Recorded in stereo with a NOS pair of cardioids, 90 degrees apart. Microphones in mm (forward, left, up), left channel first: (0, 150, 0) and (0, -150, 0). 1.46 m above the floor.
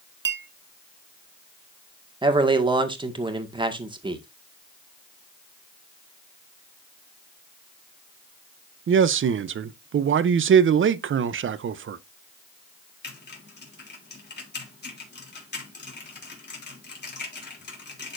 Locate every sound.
0.2 s a clink: 40° right, 1.3 m
2.2 s a man speaking: 15° right, 1.8 m
8.9 s a man speaking: 45° right, 0.7 m
13.0 s typing on a keyboard: 35° left, 3 m